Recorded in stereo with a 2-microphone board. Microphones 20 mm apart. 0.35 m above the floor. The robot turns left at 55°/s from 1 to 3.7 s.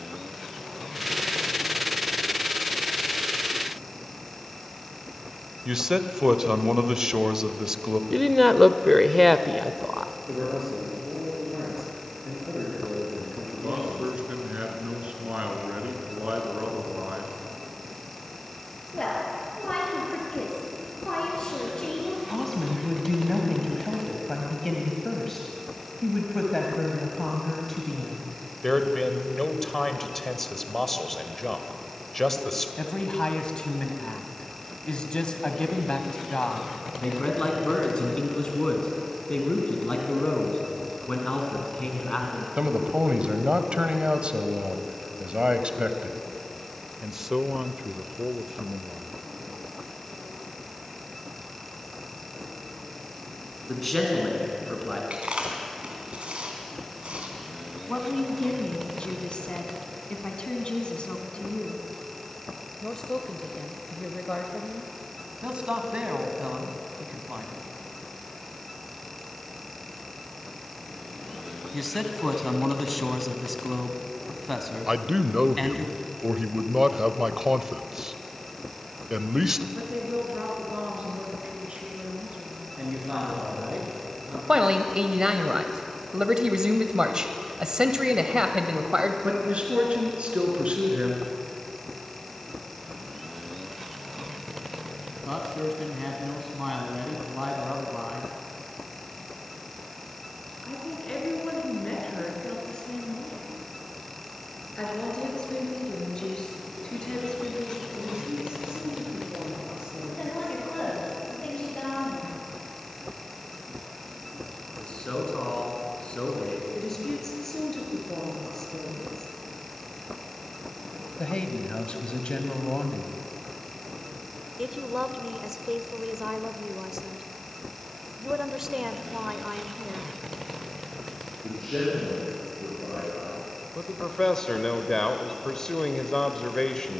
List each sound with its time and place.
5.7 s a man speaking: 30° right (ahead or behind), 1.2 m
8.1 s a woman speaking: centre (ahead or behind), 0.8 m
10.3 s a man speaking: 5° right (ahead or behind), 6.5 m
13.6 s a man speaking: 75° right (ahead or behind), 4 m
18.9 s a woman speaking: 40° left (ahead or behind), 6.5 m
22.3 s a woman speaking: 15° left (ahead or behind), 2.5 m
28.6 s a man speaking: 15° left (ahead or behind), 1.9 m
32.8 s a man speaking: 45° left (ahead or behind), 2.5 m
37.0 s a man speaking: 50° left (ahead or behind), 4.5 m
42.6 s a man speaking: 55° right (ahead or behind), 2.0 m
47.0 s a man speaking: 20° right (ahead or behind), 0.8 m
53.7 s a man speaking: 10° left (ahead or behind), 4.5 m
55.1 s chewing: 70° right (ahead or behind), 3.5 m
57.9 s a woman speaking: 55° left (ahead or behind), 3 m
62.8 s a woman speaking: 30° left (ahead or behind), 1.7 m
65.4 s a man speaking: 60° right (ahead or behind), 3 m
71.7 s a man speaking: centre (ahead or behind), 2 m
74.9 s a man speaking: 25° right (ahead or behind), 1.1 m
79.8 s a woman speaking: 70° right (ahead or behind), 5 m
82.8 s a man speaking: 30° right (ahead or behind), 7.5 m
84.5 s a man speaking: 40° right (ahead or behind), 1.4 m
89.2 s a man speaking: 65° right (ahead or behind), 5 m
95.2 s a man speaking: 5° left (ahead or behind), 2.5 m
100.6 s a woman speaking: 35° left (ahead or behind), 5.5 m
104.8 s a woman speaking: 45° left (ahead or behind), 6.5 m
108.0 s a woman speaking: 50° right (ahead or behind), 7.5 m
110.1 s a woman speaking: 60° left (ahead or behind), 9.5 m
114.8 s a man speaking: 45° left (ahead or behind), 5 m
116.8 s a woman speaking: 15° left (ahead or behind), 6.5 m
121.2 s a man speaking: 60° left (ahead or behind), 2.5 m
124.6 s a woman speaking: 25° right (ahead or behind), 1.3 m
131.4 s a man speaking: 10° left (ahead or behind), 7 m
133.8 s a man speaking: 30° left (ahead or behind), 1.2 m